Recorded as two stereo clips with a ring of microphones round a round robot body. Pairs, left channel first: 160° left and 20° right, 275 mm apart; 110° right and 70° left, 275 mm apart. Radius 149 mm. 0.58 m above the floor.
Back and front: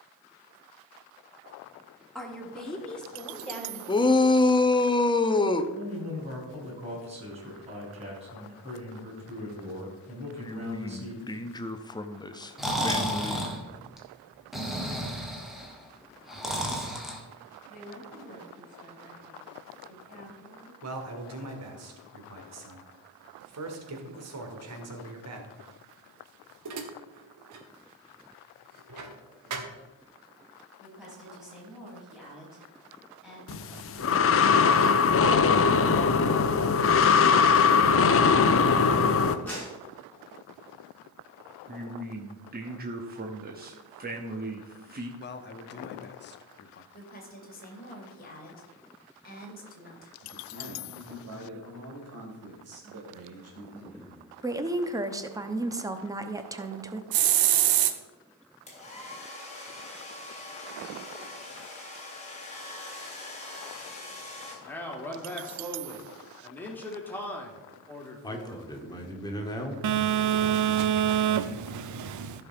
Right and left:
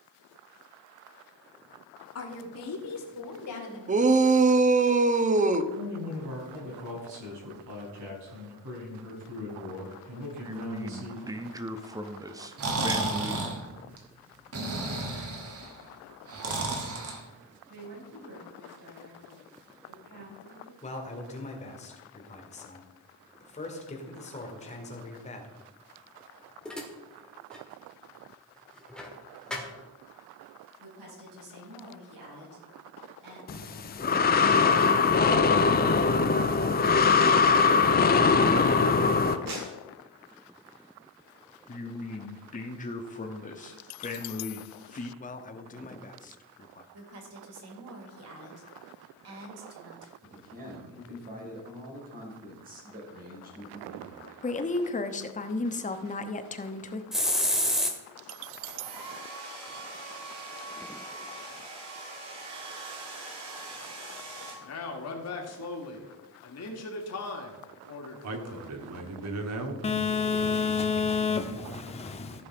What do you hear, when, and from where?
2.1 s a woman speaking: 115° right, 1.9 m
3.9 s a shout: 100° left, 0.7 m
5.8 s a man speaking: 45° left, 4.5 m
10.4 s a man speaking: 115° left, 0.7 m
12.6 s snoring: 65° left, 1.7 m
17.7 s a woman speaking: 95° left, 5 m
20.8 s a man speaking: 50° right, 2 m
26.6 s dishes clattering: 25° right, 1.4 m
30.8 s a woman speaking: 65° left, 5 m
33.5 s breathing: 170° right, 0.7 m
39.5 s a clap: 75° left, 5.5 m
41.7 s a man speaking: 65° right, 1.0 m
45.2 s a man speaking: 165° right, 0.8 m
46.9 s a woman speaking: 100° left, 2.5 m
50.2 s a man speaking: 10° left, 3.5 m
54.4 s a woman speaking: 85° right, 0.9 m
57.1 s a hiss: 20° right, 0.8 m
58.7 s a hair dryer: 90° left, 2.5 m
64.7 s a man speaking: 120° right, 1.9 m
68.2 s a man speaking: 80° left, 1.5 m
69.8 s a phone buzzing: 45° right, 0.6 m